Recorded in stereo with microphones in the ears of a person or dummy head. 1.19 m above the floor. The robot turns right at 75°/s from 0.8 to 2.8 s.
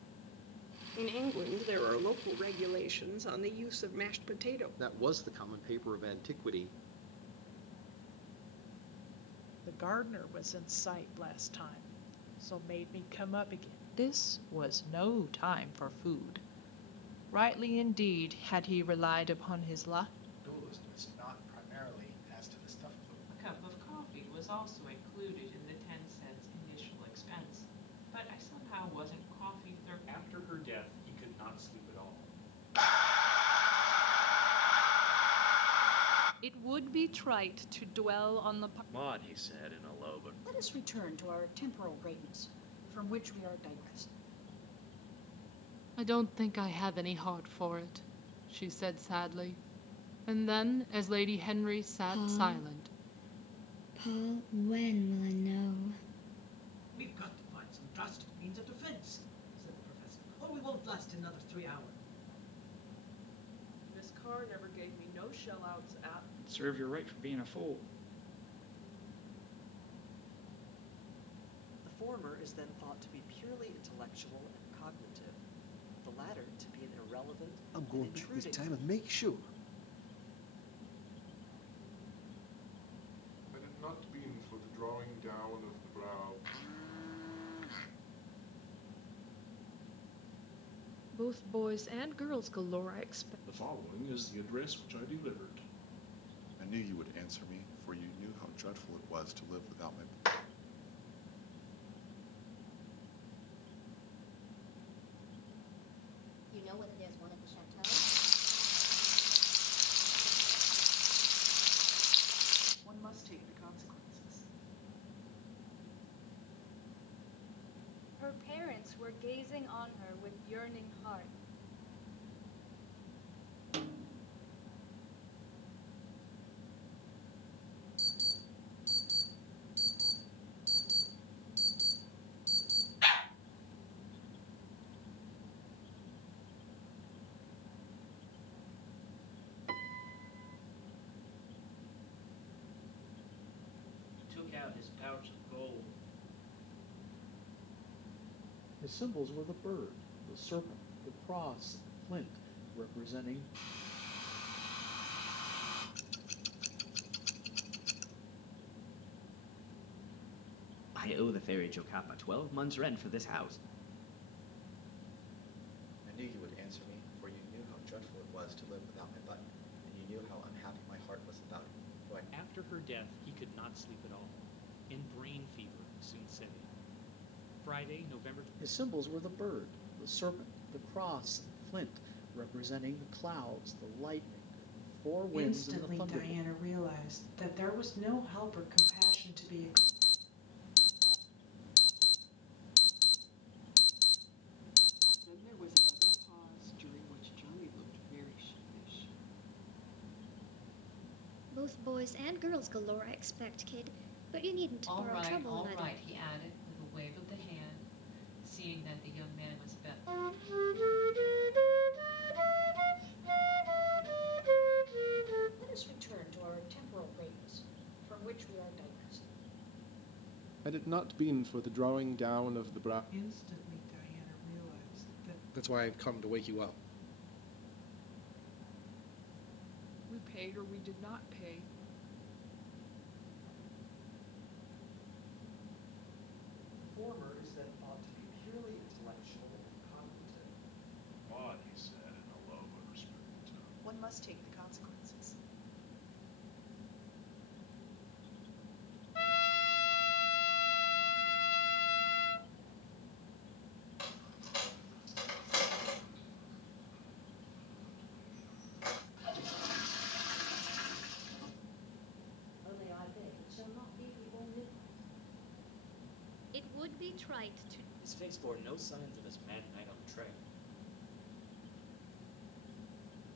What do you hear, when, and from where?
1.0 s a woman speaking: 165° left, 1.0 m; by 4.7 s 55° right, 1.0 m
4.8 s a man speaking: 80° right, 0.5 m
9.7 s a woman speaking: 65° left (ahead or behind), 0.9 m
14.0 s a woman speaking: 80° left, 0.7 m
20.4 s a man speaking: 45° left (ahead or behind), 9 m
23.3 s a woman speaking: 60° left (ahead or behind), 9 m
30.1 s a man speaking: 25° left (ahead or behind), 7 m
32.8 s breathing: 70° left (ahead or behind), 0.7 m
36.4 s a woman speaking: 80° right, 0.5 m
38.9 s a man speaking: 5° right (ahead or behind), 1.4 m
40.5 s a woman speaking: 85° left, 2.0 m
46.0 s a woman speaking: 5° right (ahead or behind), 0.5 m
52.0 s a woman speaking: 40° left (ahead or behind), 0.9 m
57.0 s a man speaking: 25° left (ahead or behind), 9 m
63.9 s a woman speaking: 70° left (ahead or behind), 3.5 m
66.4 s a man speaking: centre (ahead or behind), 2 m
71.8 s a man speaking: 65° left (ahead or behind), 1.9 m
77.7 s a man speaking: 50° left (ahead or behind), 0.7 m
83.5 s a man speaking: 15° left (ahead or behind), 5.5 m
86.4 s a blender: 20° left (ahead or behind), 1.1 m
91.1 s a woman speaking: centre (ahead or behind), 0.5 m
93.5 s a man speaking: 30° left (ahead or behind), 2.5 m
96.6 s a man speaking: 75° left (ahead or behind), 1.2 m
100.2 s a clap: 70° left (ahead or behind), 4 m
106.5 s a woman speaking: 80° left, 1.9 m
107.8 s frying: 80° left, 0.8 m
112.8 s a woman speaking: 5° right (ahead or behind), 3 m
118.2 s a woman speaking: 55° left (ahead or behind), 1.7 m
123.7 s a snare drum: 30° right (ahead or behind), 0.5 m
128.0 s an alarm: 10° left (ahead or behind), 5 m
133.0 s a dog barking: 50° left (ahead or behind), 4 m
139.7 s a piano: 40° right (ahead or behind), 0.6 m
144.2 s a man speaking: 35° left (ahead or behind), 8.5 m
148.8 s a man speaking: 15° left (ahead or behind), 1.1 m
153.5 s a hair dryer: 25° left (ahead or behind), 7.5 m
155.9 s scissors: 30° left (ahead or behind), 0.6 m
160.9 s a man speaking: 80° left, 0.9 m
166.1 s a man speaking: 20° left (ahead or behind), 4 m
172.3 s a man speaking: 30° left (ahead or behind), 1.2 m
178.6 s a man speaking: 20° right (ahead or behind), 1.2 m
185.3 s a woman speaking: 50° left (ahead or behind), 5.5 m
188.8 s an alarm: 70° left (ahead or behind), 0.9 m
195.2 s a woman speaking: 40° left (ahead or behind), 2 m
201.5 s a woman speaking: 45° right (ahead or behind), 0.9 m
204.9 s a woman speaking: 30° left (ahead or behind), 9 m
210.1 s a flute: 25° right (ahead or behind), 0.7 m
215.6 s a woman speaking: 25° left (ahead or behind), 6 m
220.7 s a man speaking: 20° right (ahead or behind), 0.6 m
223.1 s a woman speaking: 45° left (ahead or behind), 8.5 m
225.5 s a man speaking: 45° left (ahead or behind), 0.8 m
230.1 s a woman speaking: 5° right (ahead or behind), 1.0 m
236.8 s a man speaking: 70° left (ahead or behind), 5.5 m
241.3 s a man speaking: 35° left (ahead or behind), 8.5 m
243.8 s a woman speaking: 75° left (ahead or behind), 3.5 m
249.2 s a trumpet: 60° left (ahead or behind), 0.7 m
254.0 s a dropped coin: 45° left (ahead or behind), 7.5 m
259.2 s a toilet flushing: 75° left (ahead or behind), 2 m
262.6 s a woman speaking: 55° left (ahead or behind), 4.5 m
266.5 s a woman speaking: 60° right (ahead or behind), 0.9 m
268.0 s a man speaking: 75° left (ahead or behind), 4 m